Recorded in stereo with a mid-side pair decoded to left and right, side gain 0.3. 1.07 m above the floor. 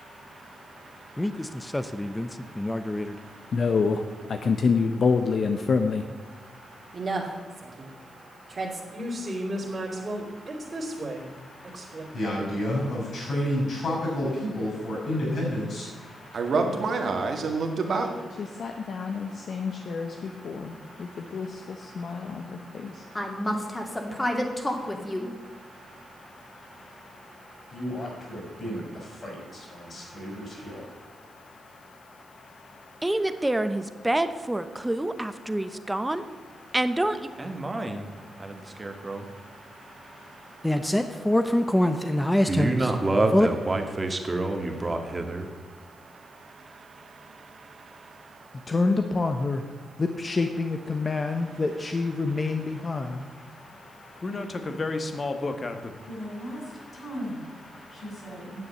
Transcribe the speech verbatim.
To meet this necessity, Vincent inaugurated... No, I continued boldly and firmly. Enough, said he. Tread... You see, Miss Maxwell, it's this way. Explain. The idea of training tropical people for independence. I rubbed my eyes and looked about. She sat down in the same chair as before, with the blissful smile on her face. I must have some private talk with you. You ought to have been at the fights on Slater's Hill. Ain't it there in his bed for a clue after he's gone? And don't you... And mine, added the Scarecrow. They had set forth from Corinth in the highest terms. Do you not love well, that white-faced girl you brought hither? He turned upon her, lips shaping a command that she remain behind. Bruno took a very small book out of the... For the last time, she said.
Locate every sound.
1.2 s a man speaking: 15° left, 0.7 m
3.5 s a man speaking: 60° left, 0.7 m
6.9 s a woman speaking: 50° right, 2.5 m
8.9 s a woman speaking: 40° right, 3 m
12.1 s a man speaking: 60° left, 6 m
16.3 s a man speaking: 65° right, 1.9 m
18.3 s a woman speaking: 70° left, 0.9 m
23.1 s a woman speaking: 20° left, 2.5 m
27.7 s a man speaking: 55° left, 5 m
33.0 s a woman speaking: 15° right, 0.9 m
37.4 s a man speaking: 25° right, 1.7 m
40.6 s a man speaking: 10° left, 0.8 m
42.5 s a man speaking: 30° right, 1.9 m
48.5 s a man speaking: 40° left, 0.9 m
54.2 s a man speaking: 45° left, 1.4 m
56.1 s a woman speaking: 60° left, 6 m